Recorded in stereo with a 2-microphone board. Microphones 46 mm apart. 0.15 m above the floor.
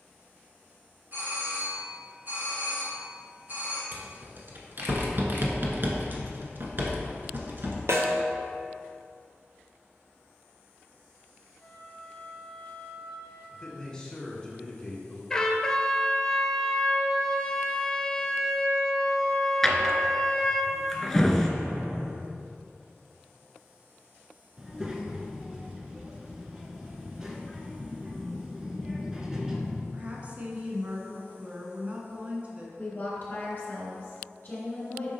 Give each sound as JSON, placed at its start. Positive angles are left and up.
{"t": 1.1, "sound": "a doorbell", "side_deg": -40, "distance_m": 2.0}
{"t": 3.9, "sound": "a rattle", "side_deg": -50, "distance_m": 1.1}
{"t": 7.9, "sound": "a snare drum", "side_deg": -70, "distance_m": 0.9}
{"t": 11.6, "sound": "a flute", "side_deg": 15, "distance_m": 1.5}
{"t": 13.5, "sound": "a man speaking", "side_deg": 15, "distance_m": 1.3}
{"t": 15.3, "sound": "a trumpet", "side_deg": 15, "distance_m": 0.6}
{"t": 19.6, "sound": "a drawer", "side_deg": 10, "distance_m": 0.7}
{"t": 24.6, "sound": "a child speaking", "side_deg": -15, "distance_m": 1.0}
{"t": 29.9, "sound": "a woman speaking", "side_deg": -30, "distance_m": 1.2}
{"t": 32.8, "sound": "a woman speaking", "side_deg": 30, "distance_m": 1.7}